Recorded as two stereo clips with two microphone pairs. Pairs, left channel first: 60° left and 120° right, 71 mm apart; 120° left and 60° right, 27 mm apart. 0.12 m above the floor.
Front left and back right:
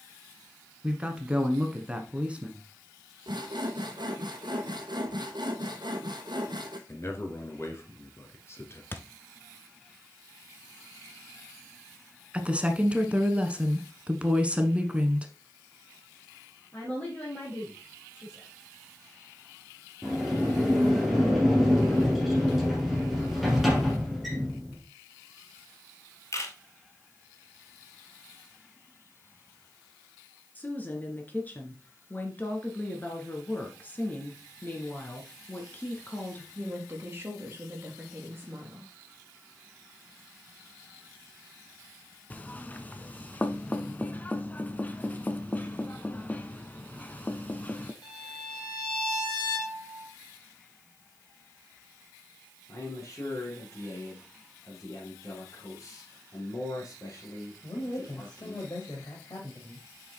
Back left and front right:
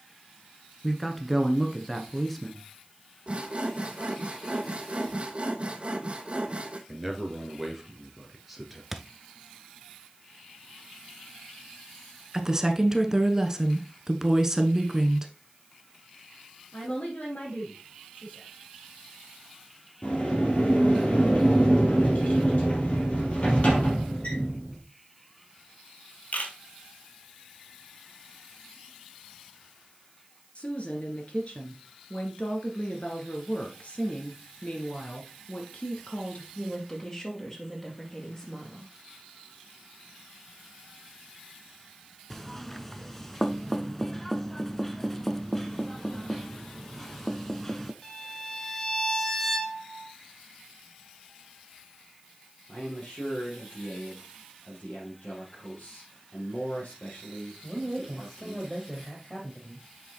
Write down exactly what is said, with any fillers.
We've got to go and look at that policeman. I never run away from anybody, said Tiffany. At the second or third lesson, the boy suddenly grinned. I'm only doing my duty, she said. Susan, in the kitchen, went doggedly about her work, singing, meanwhile, what Keith called... He lifted his shoulders with a deprecating smile. I am assured of the aid of the angelic hosts, and more especially... Well, we can still know that happened to him.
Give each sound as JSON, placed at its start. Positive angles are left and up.
{"t": 0.8, "sound": "a man speaking", "azimuth_deg": -155, "distance_m": 1.3}
{"t": 3.3, "sound": "sawing", "azimuth_deg": -110, "distance_m": 1.1}
{"t": 6.9, "sound": "a man speaking", "azimuth_deg": 25, "distance_m": 1.9}
{"t": 8.9, "sound": "a thud", "azimuth_deg": 20, "distance_m": 0.8}
{"t": 12.3, "sound": "a woman speaking", "azimuth_deg": -85, "distance_m": 1.1}
{"t": 16.7, "sound": "a woman speaking", "azimuth_deg": 135, "distance_m": 4.5}
{"t": 20.0, "sound": "a sliding door", "azimuth_deg": 150, "distance_m": 3.5}
{"t": 26.3, "sound": "a camera shutter", "azimuth_deg": 100, "distance_m": 1.5}
{"t": 30.6, "sound": "a woman speaking", "azimuth_deg": 115, "distance_m": 2.0}
{"t": 36.5, "sound": "a woman speaking", "azimuth_deg": -175, "distance_m": 3.0}
{"t": 42.3, "sound": "knocking", "azimuth_deg": 55, "distance_m": 0.8}
{"t": 48.0, "sound": "a violin", "azimuth_deg": 45, "distance_m": 2.5}
{"t": 52.7, "sound": "a man speaking", "azimuth_deg": 105, "distance_m": 3.5}
{"t": 57.6, "sound": "a man speaking", "azimuth_deg": 35, "distance_m": 3.5}